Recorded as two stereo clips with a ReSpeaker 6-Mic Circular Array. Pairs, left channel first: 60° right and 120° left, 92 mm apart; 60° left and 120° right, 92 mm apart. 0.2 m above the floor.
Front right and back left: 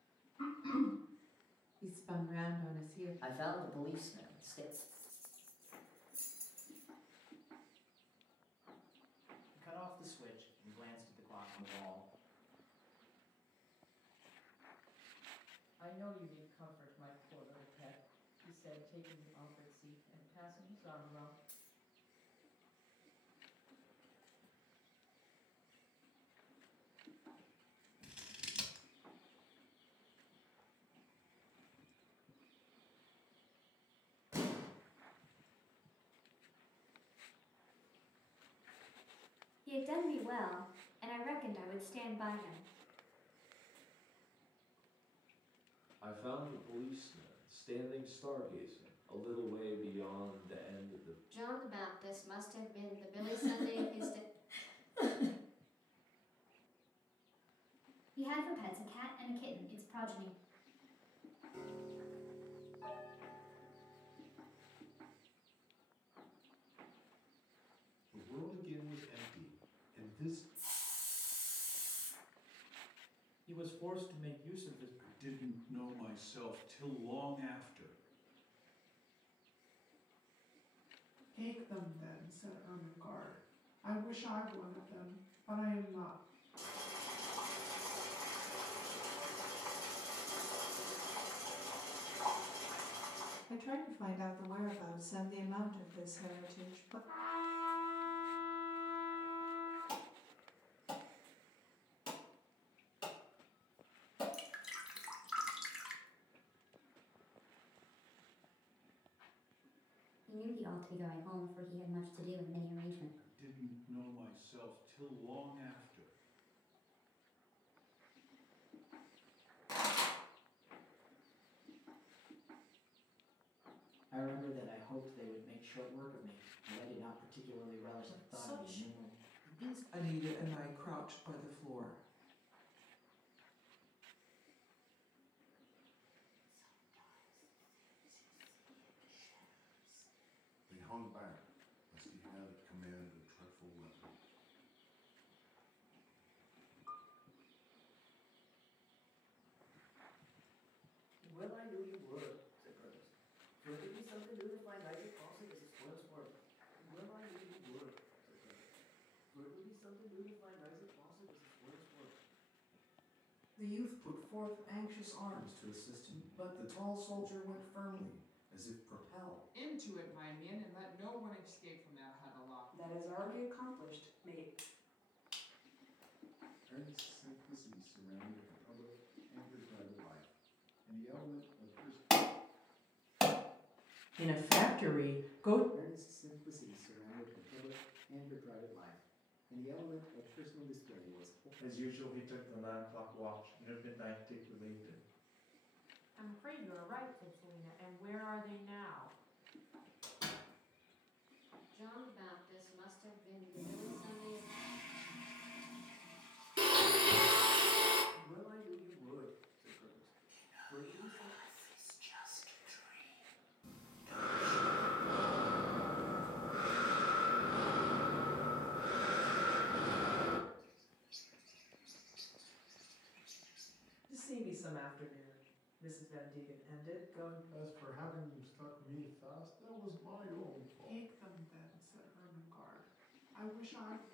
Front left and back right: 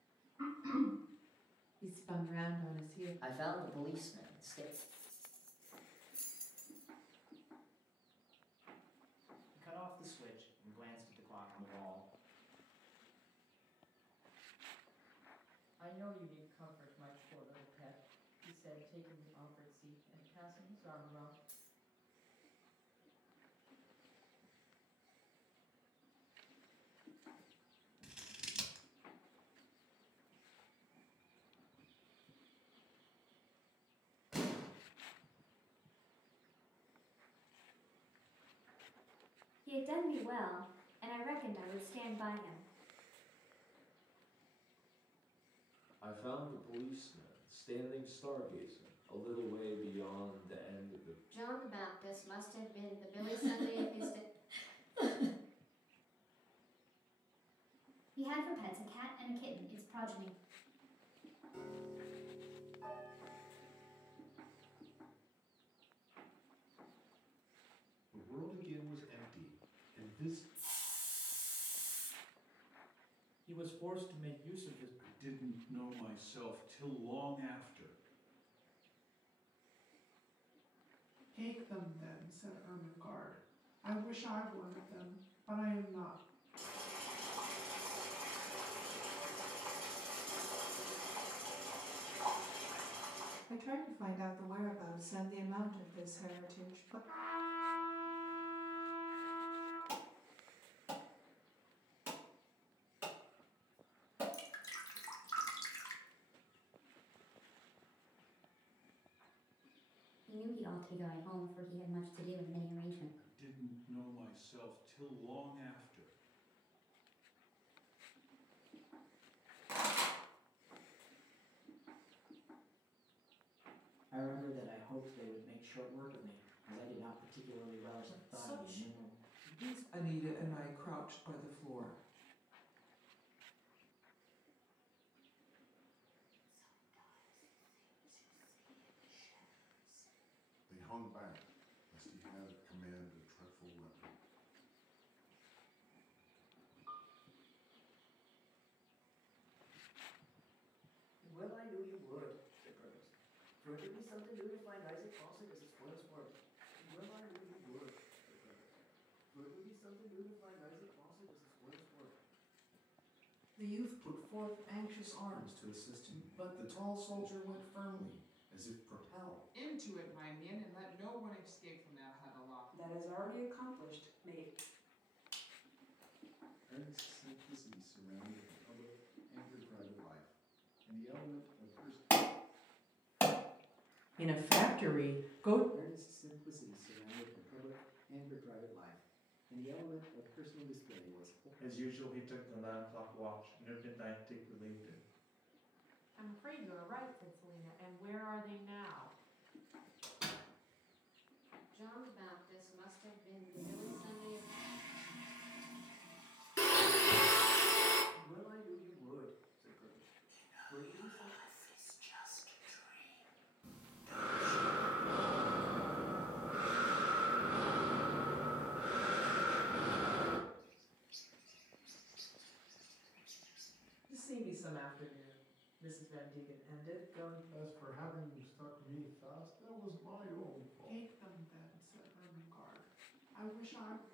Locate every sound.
0.4 s throat clearing: 75° right, 1.2 m
1.8 s a woman speaking: 70° left, 1.0 m
3.2 s a man speaking: 25° right, 1.1 m
4.7 s keys jangling: 130° left, 0.9 m
9.6 s a man speaking: 90° right, 1.1 m
15.8 s a woman speaking: 50° right, 1.7 m
21.5 s a dropped coin: 135° right, 2.0 m
28.0 s scissors: straight behind, 0.5 m
34.3 s an explosion: 155° left, 1.0 m
39.7 s a woman speaking: 140° right, 1.0 m
46.0 s a man speaking: 75° left, 1.1 m
51.3 s a woman speaking: 35° left, 1.0 m
53.2 s a giggle: 110° right, 0.8 m
58.2 s a woman speaking: 115° right, 1.3 m
61.5 s a piano: 90° right, 1.6 m
68.1 s a man speaking: 165° right, 1.2 m
70.5 s a hiss: 100° right, 1.8 m
73.5 s a man speaking: 110° right, 1.1 m
75.0 s a man speaking: 150° right, 1.2 m
81.3 s a woman speaking: 55° right, 1.7 m
86.6 s boiling: 110° right, 2.0 m
93.5 s a woman speaking: 80° right, 1.8 m
97.1 s a trumpet: 55° right, 1.9 m
99.9 s an alarm: 60° right, 1.9 m
104.3 s dripping: 40° left, 0.7 m
110.3 s a woman speaking: 95° left, 1.1 m
113.2 s a man speaking: 145° left, 1.0 m
119.7 s a pop: 75° right, 1.5 m
124.1 s a man speaking: 120° right, 1.1 m
128.1 s a man speaking: 25° left, 1.3 m
129.9 s a woman speaking: 45° left, 1.1 m
136.5 s whispering: 175° right, 1.7 m
140.7 s a man speaking: 105° left, 1.0 m
146.9 s a piano: 170° right, 0.8 m
151.2 s a man speaking: 10° right, 1.1 m
156.8 s a man speaking: 5° left, 1.8 m
163.6 s a man speaking: 55° right, 1.3 m
169.5 s a woman speaking: 25° right, 1.6 m
172.7 s a woman speaking: 115° right, 1.9 m
174.6 s a finger snap: 50° left, 1.3 m
176.7 s a man speaking: 20° right, 1.2 m
182.1 s an alarm: 25° left, 0.8 m
184.2 s a woman speaking: 70° right, 1.0 m
185.7 s a man speaking: 95° right, 1.8 m
191.6 s a man speaking: 20° right, 2 m
196.2 s a woman speaking: 115° right, 1.5 m
200.0 s a door slam: 40° right, 1.6 m
201.7 s a woman speaking: 135° right, 1.1 m
203.5 s a toilet flushing: 140° right, 0.8 m
206.6 s a blender: 115° left, 0.6 m
208.1 s a man speaking: 20° left, 1.0 m
210.3 s whispering: 75° left, 1.4 m
213.6 s breathing: 50° right, 1.1 m
220.6 s a bird: 15° left, 1.4 m
224.1 s a woman speaking: 155° right, 1.2 m
227.5 s a man speaking: 155° right, 1.5 m
230.8 s a woman speaking: 25° left, 1.0 m